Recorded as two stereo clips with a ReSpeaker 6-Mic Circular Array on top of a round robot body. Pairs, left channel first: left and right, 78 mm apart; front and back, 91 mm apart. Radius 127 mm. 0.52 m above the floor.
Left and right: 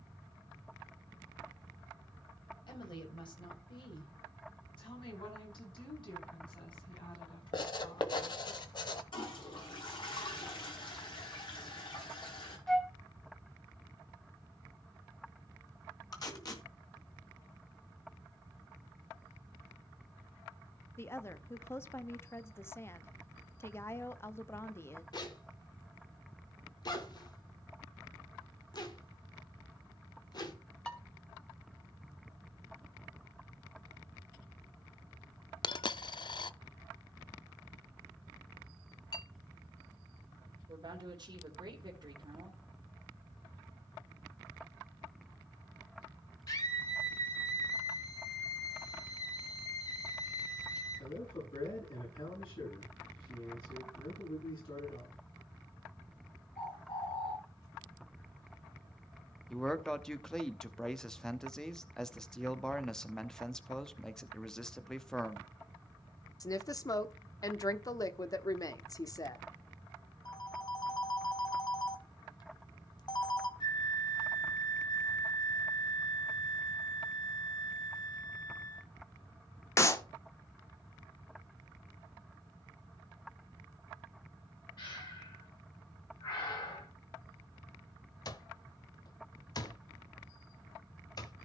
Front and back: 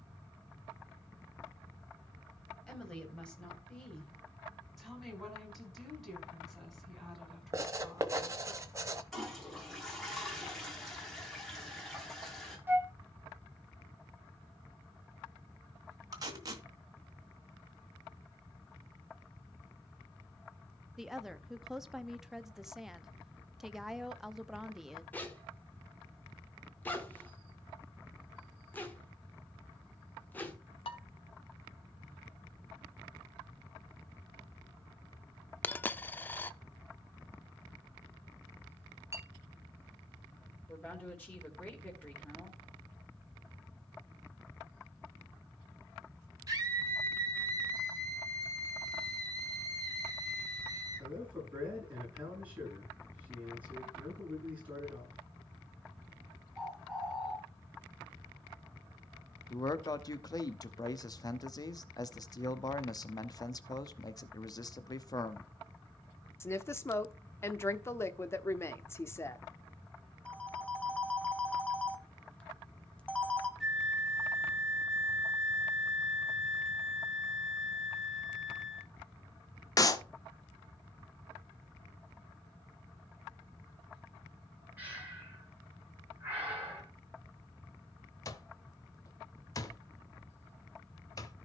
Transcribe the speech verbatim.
Emily, it must not be. Tell me what I'm to do, dear princess, he added after a pause. The other, who close by me treads the sand, te Gaio Aldobrandi it. We're bound to achieve a great victory, Colonel. A loaf of bread and a pound of sugar, she answered, and Uncle Wiggily started off. The work taught Euclid to praise his fantasies, as the steel bar in a cement fence post makes it irresistibly firm. Sniff the smoke and drink the liquid that remains, he said.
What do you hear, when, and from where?
2.7 s a woman speaking: 80° left, 3.5 m
4.8 s a woman speaking: 90° left, 6 m
7.5 s writing: 120° left, 1.0 m
9.1 s a toilet flushing: 85° left, 5 m
12.7 s a flute: 170° left, 1.3 m
16.1 s tape being pulled: 130° left, 2 m
21.0 s a woman speaking: 95° left, 0.9 m
25.1 s a zipper: 70° left, 2 m
30.9 s dishes clattering: 10° left, 2.5 m
35.6 s a dropped coin: 70° left, 0.5 m
39.1 s a clink: 120° left, 1.1 m
40.7 s a woman speaking: 75° right, 2.5 m
46.5 s a scream: 125° left, 5.5 m
51.0 s a man speaking: 110° left, 9 m
56.6 s a bird: 100° left, 6 m
59.5 s a man speaking: 10° left, 1.1 m
66.4 s a woman speaking: 55° left, 1.1 m
70.2 s a phone ringing: 75° left, 1.4 m
73.6 s a flute: 90° left, 2 m
79.8 s a clap: 45° left, 1.5 m
84.8 s breathing: 110° left, 5.5 m
88.2 s an alarm clock: 50° left, 1.0 m